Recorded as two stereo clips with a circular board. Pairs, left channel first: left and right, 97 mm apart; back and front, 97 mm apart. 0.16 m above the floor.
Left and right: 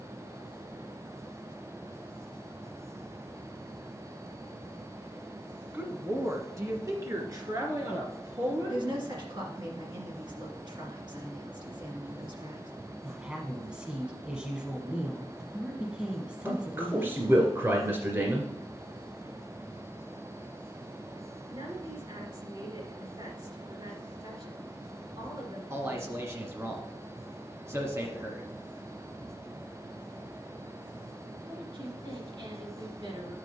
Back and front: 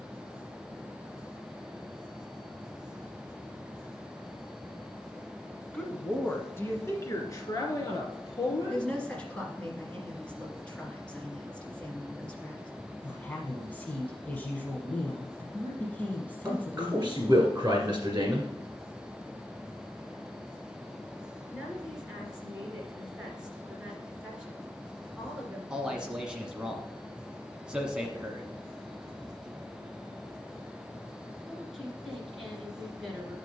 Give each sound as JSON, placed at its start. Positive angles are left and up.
{"t": 5.7, "sound": "a woman speaking", "azimuth_deg": -115, "distance_m": 1.1}
{"t": 8.7, "sound": "a woman speaking", "azimuth_deg": -105, "distance_m": 2.5}
{"t": 13.0, "sound": "a woman speaking", "azimuth_deg": -150, "distance_m": 1.1}
{"t": 16.4, "sound": "a man speaking", "azimuth_deg": -50, "distance_m": 1.5}
{"t": 21.5, "sound": "a woman speaking", "azimuth_deg": -80, "distance_m": 2.5}
{"t": 25.7, "sound": "a man speaking", "azimuth_deg": -70, "distance_m": 1.4}
{"t": 31.5, "sound": "a woman speaking", "azimuth_deg": -90, "distance_m": 2.5}